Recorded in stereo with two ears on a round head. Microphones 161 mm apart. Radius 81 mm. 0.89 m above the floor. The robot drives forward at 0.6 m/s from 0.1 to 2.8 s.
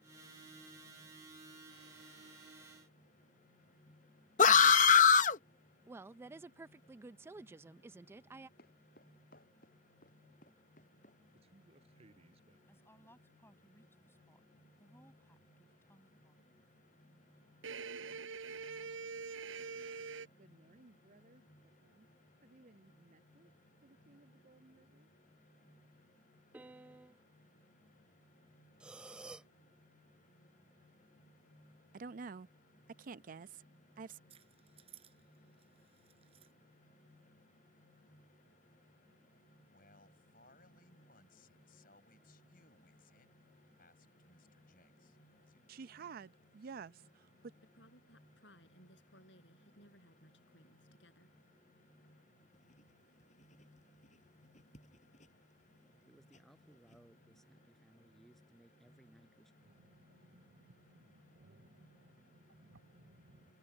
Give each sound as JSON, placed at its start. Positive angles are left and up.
{"t": 4.4, "sound": "a scream", "side_deg": 40}
{"t": 5.9, "sound": "a woman speaking", "side_deg": -15}
{"t": 8.6, "sound": "footsteps", "side_deg": 50}
{"t": 11.3, "sound": "a man speaking", "side_deg": -30}
{"t": 12.7, "sound": "a woman speaking", "side_deg": 15}
{"t": 17.6, "sound": "a violin", "side_deg": -80}
{"t": 20.4, "sound": "a woman speaking", "side_deg": -40}
{"t": 26.5, "sound": "a piano", "side_deg": -10}
{"t": 28.8, "sound": "breathing", "side_deg": -5}
{"t": 31.9, "sound": "a woman speaking", "side_deg": -45}
{"t": 34.3, "sound": "keys jangling", "side_deg": -30}
{"t": 39.6, "sound": "a man speaking", "side_deg": 50}
{"t": 45.7, "sound": "a woman speaking", "side_deg": -50}
{"t": 47.6, "sound": "a woman speaking", "side_deg": 65}
{"t": 52.5, "sound": "writing", "side_deg": 40}
{"t": 56.1, "sound": "a man speaking", "side_deg": 5}
{"t": 59.6, "sound": "breathing", "side_deg": -80}